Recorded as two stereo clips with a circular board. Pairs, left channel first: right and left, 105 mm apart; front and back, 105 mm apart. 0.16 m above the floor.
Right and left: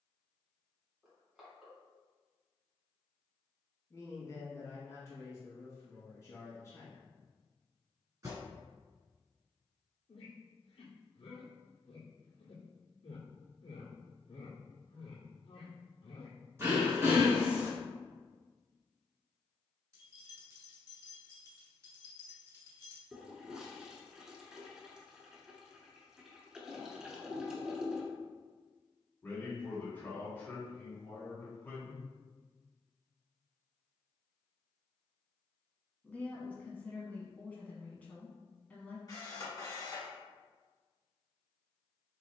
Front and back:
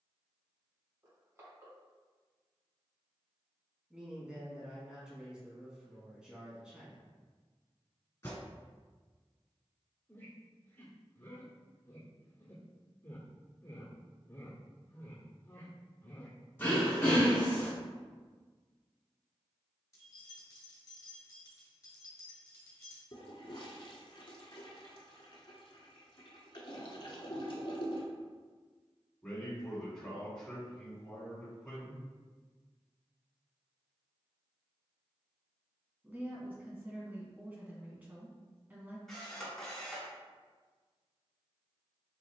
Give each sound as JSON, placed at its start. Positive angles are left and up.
{"t": 1.0, "sound": "crushing", "azimuth_deg": 170, "distance_m": 1.7}
{"t": 3.9, "sound": "a man speaking", "azimuth_deg": -105, "distance_m": 1.2}
{"t": 8.2, "sound": "an alarm", "azimuth_deg": 50, "distance_m": 1.9}
{"t": 10.1, "sound": "a squeak", "azimuth_deg": -65, "distance_m": 1.2}
{"t": 16.6, "sound": "throat clearing", "azimuth_deg": 55, "distance_m": 1.7}
{"t": 19.9, "sound": "keys jangling", "azimuth_deg": 45, "distance_m": 1.5}
{"t": 23.1, "sound": "a toilet flushing", "azimuth_deg": 10, "distance_m": 0.8}
{"t": 29.2, "sound": "a man speaking", "azimuth_deg": -65, "distance_m": 1.7}
{"t": 36.0, "sound": "a woman speaking", "azimuth_deg": -135, "distance_m": 1.1}
{"t": 39.1, "sound": "a camera shutter", "azimuth_deg": -80, "distance_m": 1.7}